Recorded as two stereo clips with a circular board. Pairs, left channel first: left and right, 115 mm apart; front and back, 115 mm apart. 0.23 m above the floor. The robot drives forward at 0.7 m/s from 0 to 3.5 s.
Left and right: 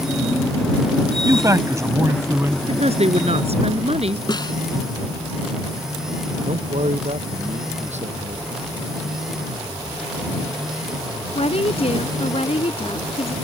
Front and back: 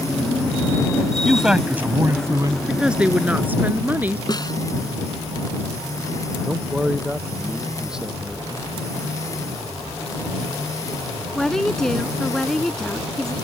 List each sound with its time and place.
1.2 s a man speaking: 90° right; by 2.6 s 145° right
2.7 s a woman speaking: 95° right; by 4.2 s 105° right
4.3 s a snare drum: 45° left
6.5 s a man speaking: 95° right
11.3 s a woman speaking: 85° left